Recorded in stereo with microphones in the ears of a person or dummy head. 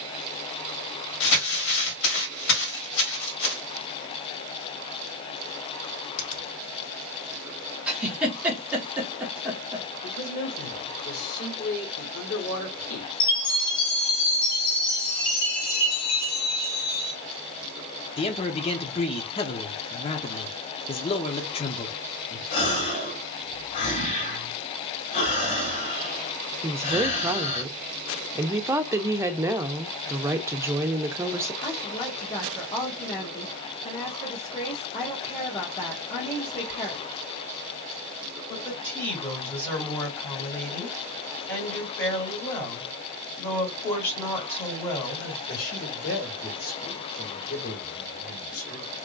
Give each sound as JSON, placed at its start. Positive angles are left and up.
{"t": 1.2, "sound": "crumpling", "side_deg": 70, "distance_m": 1.5}
{"t": 6.2, "sound": "a finger snap", "side_deg": 40, "distance_m": 1.0}
{"t": 7.9, "sound": "a giggle", "side_deg": -5, "distance_m": 1.1}
{"t": 10.0, "sound": "a man speaking", "side_deg": 60, "distance_m": 1.1}
{"t": 13.2, "sound": "a chime", "side_deg": 60, "distance_m": 1.2}
{"t": 18.2, "sound": "a man speaking", "side_deg": 30, "distance_m": 0.7}
{"t": 22.5, "sound": "a gasp", "side_deg": 45, "distance_m": 1.2}
{"t": 26.6, "sound": "a woman speaking", "side_deg": -15, "distance_m": 0.6}
{"t": 31.6, "sound": "a woman speaking", "side_deg": 25, "distance_m": 1.4}
{"t": 38.5, "sound": "a woman speaking", "side_deg": 10, "distance_m": 2.5}
{"t": 45.5, "sound": "a man speaking", "side_deg": 55, "distance_m": 1.7}